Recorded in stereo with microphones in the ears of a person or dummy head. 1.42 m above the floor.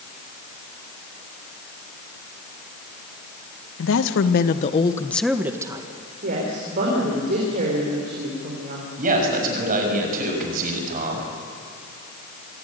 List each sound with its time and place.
3.8 s a woman speaking: 80° left, 1.9 m; by 5.9 s 25° right (ahead or behind), 2 m
6.2 s a woman speaking: 45° right (ahead or behind), 4 m
9.0 s a man speaking: 50° right (ahead or behind), 6.5 m